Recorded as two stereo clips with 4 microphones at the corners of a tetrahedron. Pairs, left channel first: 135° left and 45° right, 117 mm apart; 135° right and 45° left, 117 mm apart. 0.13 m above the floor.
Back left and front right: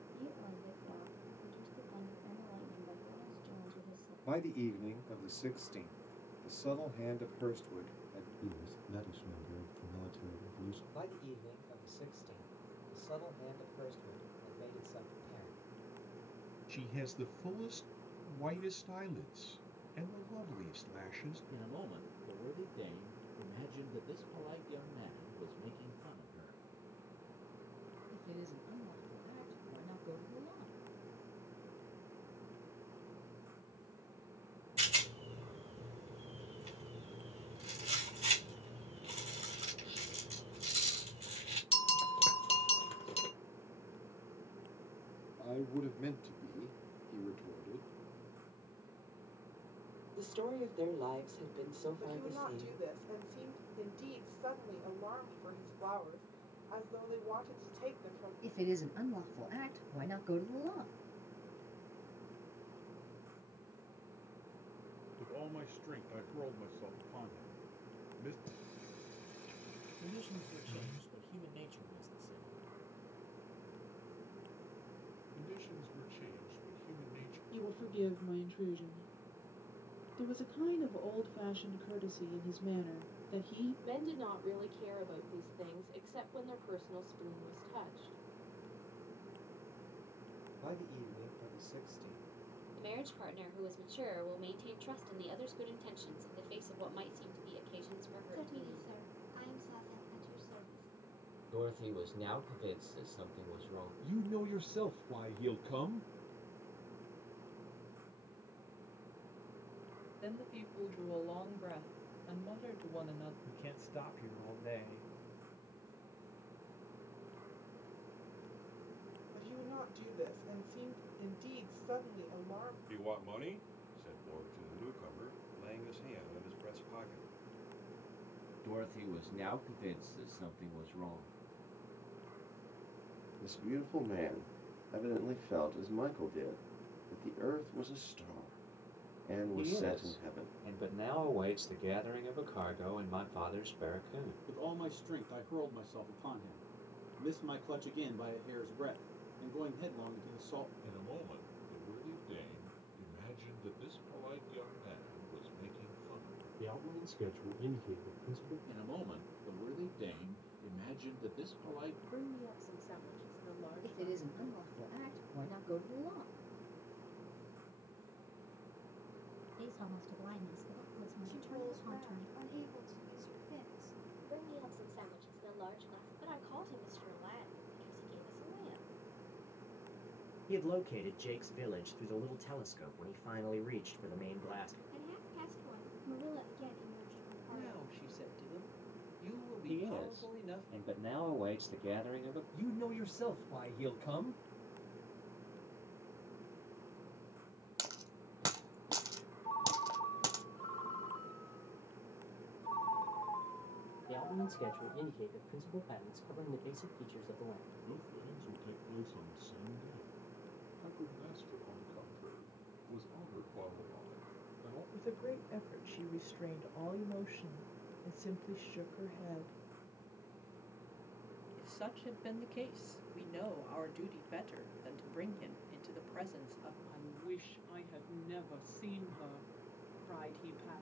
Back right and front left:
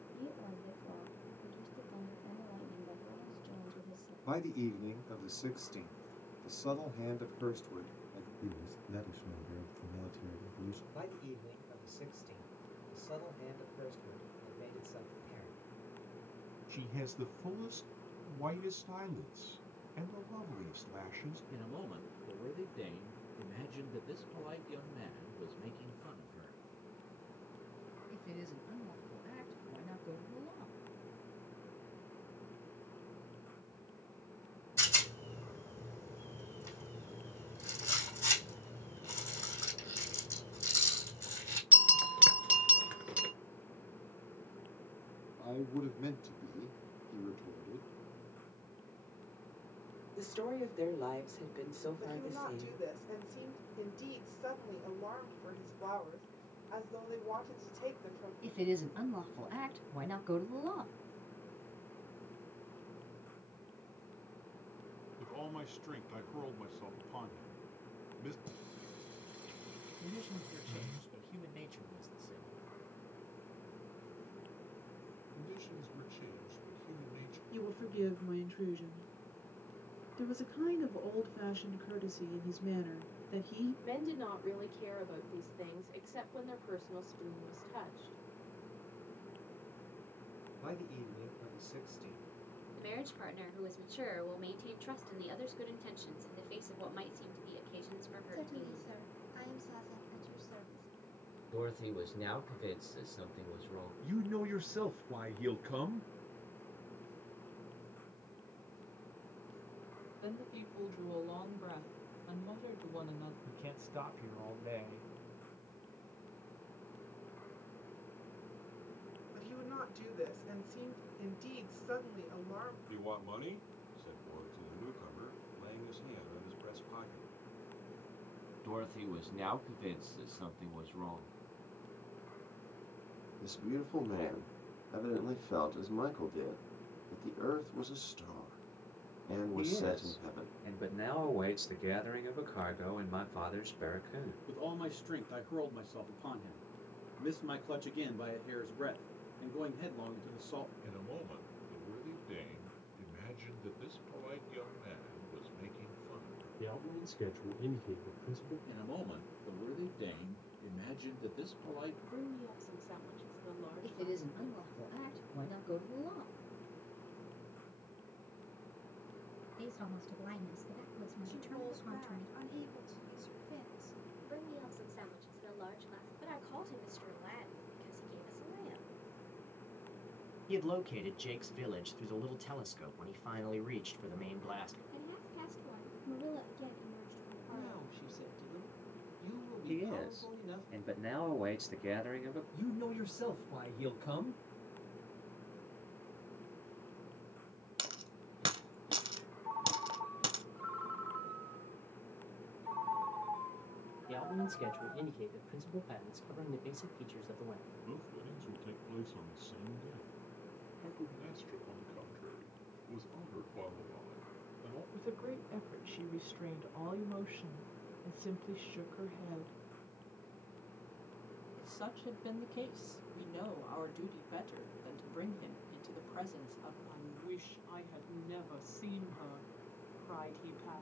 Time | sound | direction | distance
0.1 | a woman speaking | 85° right | 2.5 m
4.2 | a man speaking | 175° right | 1.3 m
8.4 | a man speaking | 160° left | 2.5 m
10.9 | a man speaking | 160° left | 2 m
16.7 | a man speaking | 50° left | 1.1 m
21.5 | a man speaking | 45° right | 2 m
28.1 | a woman speaking | 45° right | 3 m
34.8 | a rattle | 65° right | 2.5 m
41.7 | a bell | 120° left | 1.1 m
45.4 | a man speaking | 170° right | 1.5 m
50.2 | a woman speaking | 70° right | 2.5 m
52.0 | a woman speaking | 80° right | 3 m
58.4 | a woman speaking | 15° right | 1.2 m
65.2 | a man speaking | 40° right | 1.0 m
68.5 | singing | 95° left | 1.4 m
70.0 | a man speaking | 45° right | 3 m
75.3 | a man speaking | 175° right | 1.8 m
77.5 | a woman speaking | 165° left | 1.7 m
83.8 | a woman speaking | 70° right | 2.5 m
90.6 | a man speaking | 60° right | 2.5 m
92.8 | a woman speaking | 65° right | 2 m
98.3 | a woman speaking | 80° right | 3 m
101.5 | a man speaking | 80° right | 3 m
104.0 | a man speaking | 35° right | 1.8 m
110.2 | a woman speaking | 160° right | 1.8 m
113.5 | a man speaking | 90° left | 1.2 m
119.3 | a woman speaking | 55° right | 2 m
122.9 | a man speaking | 130° right | 1.7 m
128.6 | a man speaking | 10° right | 1.5 m
133.4 | a man speaking | 115° right | 1.2 m
139.6 | a man speaking | 80° right | 2.5 m
144.5 | a man speaking | 85° right | 3 m
150.8 | a man speaking | 50° right | 3 m
156.6 | a man speaking | 85° right | 3 m
158.7 | a man speaking | 85° right | 2.5 m
162.0 | a woman speaking | 165° left | 1.2 m
163.8 | a woman speaking | 95° right | 2.5 m
169.6 | a woman speaking | 45° right | 3 m
171.2 | a woman speaking | 85° right | 2.0 m
174.2 | a woman speaking | 70° right | 3 m
176.2 | a woman speaking | 50° right | 2.5 m
180.5 | a man speaking | 140° left | 1.2 m
184.9 | a woman speaking | 80° right | 2.5 m
187.5 | a woman speaking | 140° right | 1.7 m
189.7 | a man speaking | 45° right | 2.5 m
192.5 | a man speaking | 175° right | 2 m
197.8 | a dropped coin | 5° left | 0.6 m
199.4 | a ringtone | 125° left | 1.2 m
204.1 | a man speaking | 140° left | 1.4 m
207.8 | a man speaking | 40° right | 1.7 m
210.8 | a man speaking | 45° right | 2.5 m
214.9 | a woman speaking | 105° left | 1.2 m
221.6 | a woman speaking | 145° right | 1.2 m
226.8 | a woman speaking | 170° right | 1.2 m